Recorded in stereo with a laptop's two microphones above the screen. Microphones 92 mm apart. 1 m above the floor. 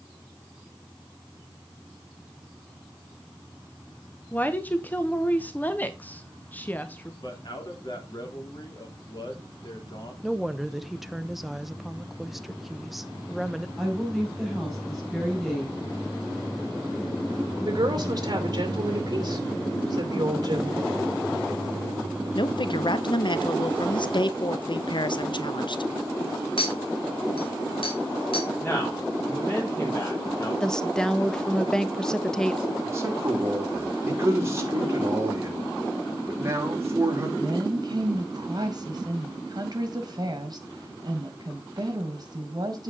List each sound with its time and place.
4.3 s a woman speaking: 20° left (ahead or behind), 0.8 m
7.2 s a man speaking: 50° left (ahead or behind), 3 m
10.2 s a woman speaking: centre (ahead or behind), 0.7 m
13.8 s a woman speaking: centre (ahead or behind), 6 m
17.6 s a woman speaking: 50° right (ahead or behind), 2.5 m
22.4 s a woman speaking: 55° left (ahead or behind), 0.7 m
26.6 s a clink: 70° left (ahead or behind), 1.8 m
28.6 s a man speaking: 20° left (ahead or behind), 1.4 m
30.6 s a woman speaking: 5° left (ahead or behind), 0.6 m
32.9 s a man speaking: 30° right (ahead or behind), 3 m
37.4 s a woman speaking: 45° right (ahead or behind), 1.3 m